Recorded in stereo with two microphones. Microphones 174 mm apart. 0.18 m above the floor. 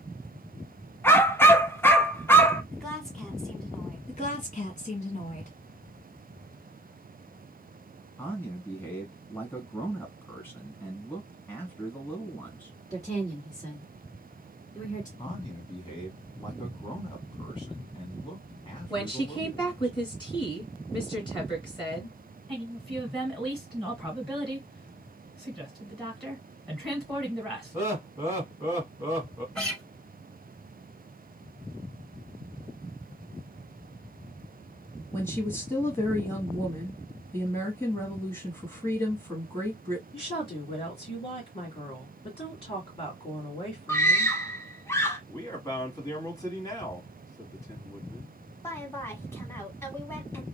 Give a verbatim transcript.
The glass cat seemed annoyed. The glass cat seemed annoyed. Anya behaved like a grown-up person and looked after the little ones. D'Artagnan, he said. You were here to... Anya behaved like a grown-up person and looked after When the she little came back ones. with his tea, Mister Tebrick said, Hanging a few of them, at least, in all probability, suggested the doctor, and transporting the rest. Uh, uh, uh, uh, uh. When she was still a very young woman, the American Revolution for Freedom from Great Britain... You shall do what else you like, my girl, but don't talk about going away from me. We are bound for the Emerald City now, said the Tin Woodman. By and by, he came out, and we went and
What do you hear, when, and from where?
1.0 s a dog barking: 15° left (ahead or behind), 0.6 m
2.7 s a woman speaking: centre (ahead or behind), 1.4 m
4.1 s a woman speaking: 40° left (ahead or behind), 1.5 m
8.2 s a man speaking: 10° left (ahead or behind), 1.3 m
12.9 s a woman speaking: 20° left (ahead or behind), 1.6 m
15.2 s a man speaking: 25° left (ahead or behind), 1.2 m
18.9 s a woman speaking: 25° left (ahead or behind), 2.0 m
22.5 s a woman speaking: centre (ahead or behind), 1.3 m
27.7 s laughter: 15° right (ahead or behind), 1.1 m
29.6 s a guitar: 5° left (ahead or behind), 1.0 m
35.1 s a woman speaking: 15° left (ahead or behind), 1.1 m
40.1 s a woman speaking: 30° left (ahead or behind), 1.8 m
43.9 s a scream: 15° left (ahead or behind), 1.0 m
45.3 s a man speaking: 20° left (ahead or behind), 1.3 m
48.6 s a woman speaking: 15° left (ahead or behind), 1.0 m